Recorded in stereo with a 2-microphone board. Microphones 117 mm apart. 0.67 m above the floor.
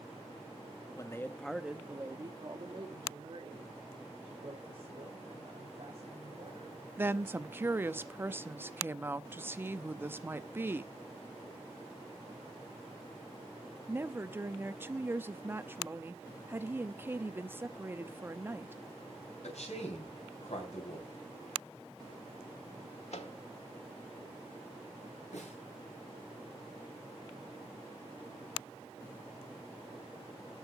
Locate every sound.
1.0 s a man speaking: 30° left (ahead or behind), 0.7 m; by 6.9 s 55° right (ahead or behind), 4 m
7.0 s a woman speaking: 20° right (ahead or behind), 0.5 m
13.9 s a woman speaking: 20° right (ahead or behind), 0.5 m
19.4 s a man speaking: 70° left (ahead or behind), 4 m
23.1 s a microwave: 70° left (ahead or behind), 1.3 m
25.3 s a snare drum: 85° left, 6 m